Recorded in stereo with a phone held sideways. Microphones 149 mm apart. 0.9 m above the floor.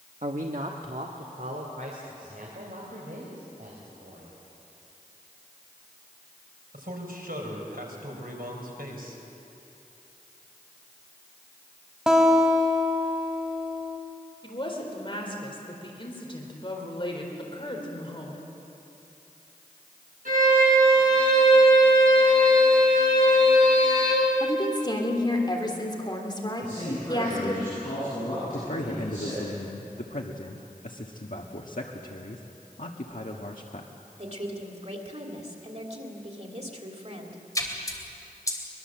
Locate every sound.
0.2 s a man speaking: 55° right (ahead or behind), 1.0 m; by 4.3 s 65° right (ahead or behind), 5.5 m
6.7 s a man speaking: 85° right, 4 m
12.1 s a guitar: 5° right (ahead or behind), 2.5 m
14.4 s a woman speaking: 35° left (ahead or behind), 4 m
20.2 s a violin: 65° right (ahead or behind), 9.5 m
24.4 s a woman speaking: 30° left (ahead or behind), 3 m
26.6 s a man speaking: 35° left (ahead or behind), 10 m
28.4 s a man speaking: 65° left (ahead or behind), 1.4 m
34.2 s a woman speaking: 50° right (ahead or behind), 3 m
37.5 s a splash: 25° left (ahead or behind), 3 m